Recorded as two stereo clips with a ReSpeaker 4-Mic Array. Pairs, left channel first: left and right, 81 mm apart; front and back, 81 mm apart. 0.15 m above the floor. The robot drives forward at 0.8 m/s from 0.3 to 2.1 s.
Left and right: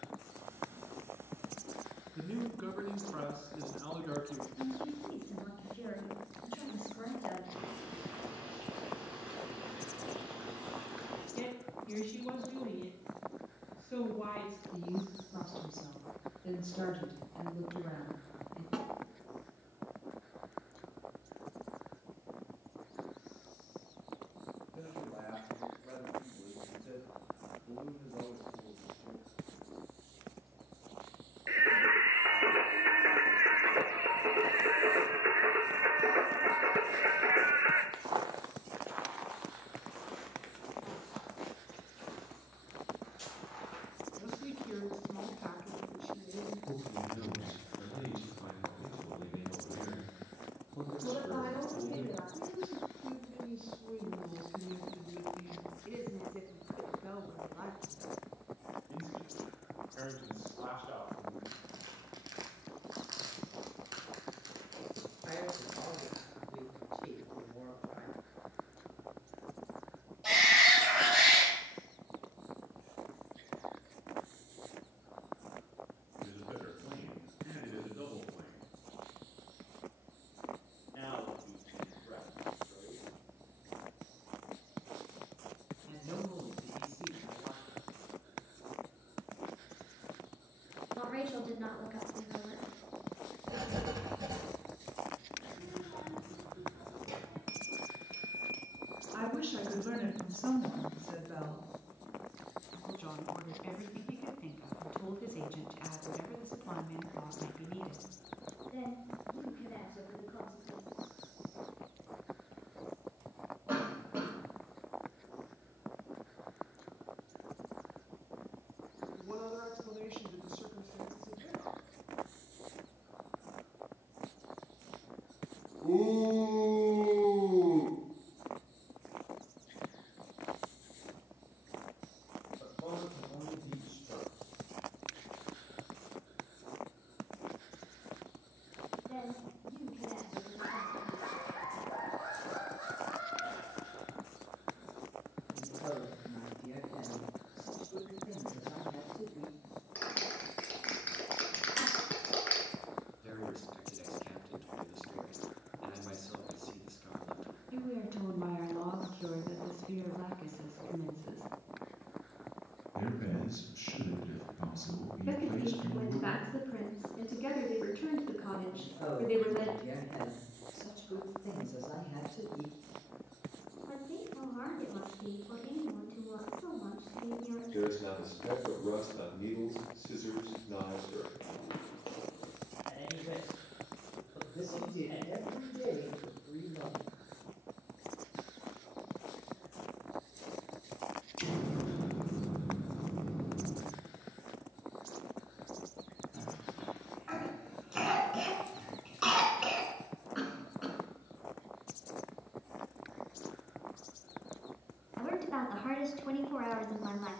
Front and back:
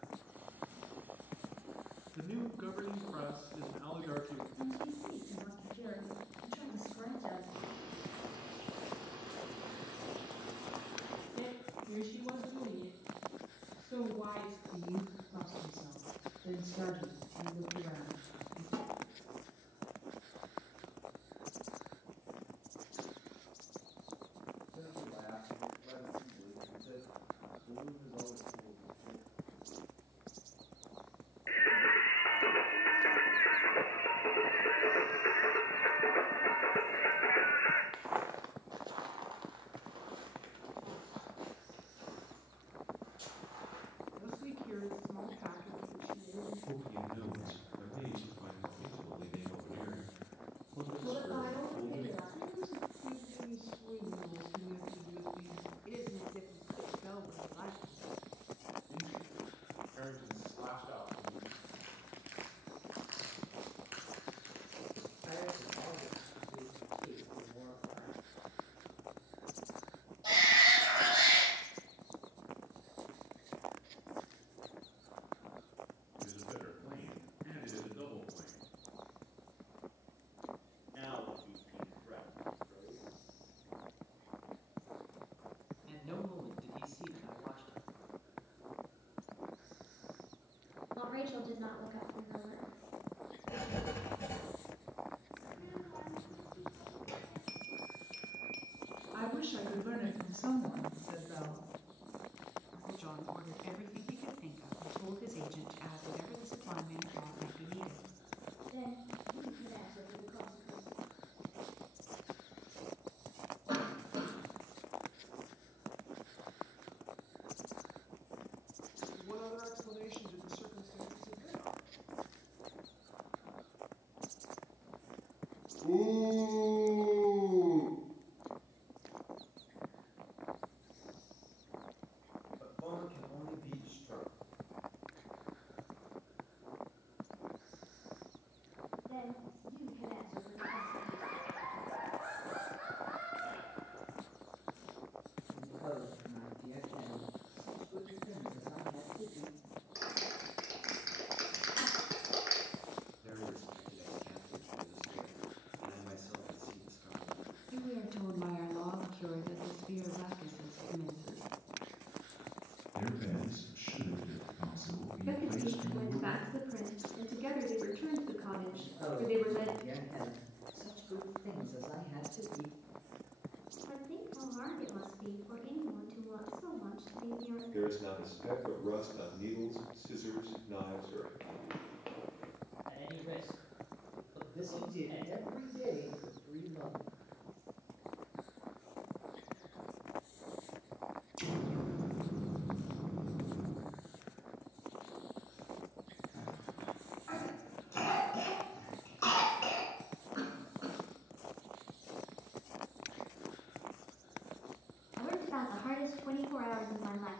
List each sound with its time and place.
2.1 s a man speaking: 130° right, 1.2 m
4.5 s a woman speaking: 40° left, 1.9 m
7.5 s boiling: 165° right, 2.5 m
11.3 s a woman speaking: 155° left, 3 m
14.7 s a woman speaking: 165° left, 4 m
18.7 s a snare drum: 165° right, 0.6 m
24.7 s a man speaking: 165° right, 3.5 m
31.5 s singing: 45° right, 0.7 m
37.9 s footsteps: 100° right, 0.5 m; by 43.9 s 175° left, 4.5 m
44.2 s a woman speaking: 175° left, 1.1 m
46.7 s a man speaking: 120° left, 3 m
51.0 s a woman speaking: 135° left, 3.5 m
52.3 s a woman speaking: 135° right, 1.1 m
55.9 s a woman speaking: 55° right, 1.2 m
58.9 s a man speaking: 140° right, 2.5 m
61.5 s tearing paper: 120° right, 0.9 m
65.2 s a man speaking: 175° right, 3 m
70.2 s a shout: 170° right, 3.5 m
76.2 s a man speaking: 130° right, 2 m
80.9 s a man speaking: 115° left, 2.0 m
85.9 s a man speaking: 90° right, 1.3 m
91.0 s a woman speaking: 165° right, 2 m
93.5 s writing: 55° right, 0.9 m
95.5 s a child speaking: 55° right, 2.5 m
97.5 s a bell: 100° right, 1.3 m
99.1 s a woman speaking: 135° right, 1.7 m
102.7 s a woman speaking: 105° left, 1.1 m
108.7 s a woman speaking: 145° left, 2.5 m
113.7 s a cough: 155° right, 4 m
119.2 s a woman speaking: 95° right, 1.1 m
125.8 s a shout: 150° right, 4.5 m
132.6 s a man speaking: 70° left, 2.5 m
139.1 s a woman speaking: 175° right, 3.5 m
140.6 s laughter: 110° left, 2.5 m
145.5 s a man speaking: 175° left, 3.5 m
149.9 s a clap: 150° left, 1.5 m
151.8 s tapping: 170° left, 3 m
153.2 s a man speaking: straight behind, 1.5 m
157.7 s a woman speaking: 105° right, 1.4 m
162.9 s a man speaking: 60° left, 2.5 m
165.3 s a woman speaking: 135° left, 1.2 m
168.7 s a man speaking: 120° left, 2.5 m
173.9 s a woman speaking: 105° left, 1.5 m
177.7 s a man speaking: 130° left, 3 m
181.4 s footsteps: 105° left, 1.5 m; by 182.5 s 85° left, 0.7 m
182.9 s a man speaking: 150° left, 4.5 m
184.4 s a man speaking: 120° left, 3 m
191.4 s an explosion: 125° left, 1.4 m
196.3 s a cough: 15° right, 1.8 m
200.3 s a cough: straight behind, 1.9 m
205.2 s a woman speaking: 5° left, 1.3 m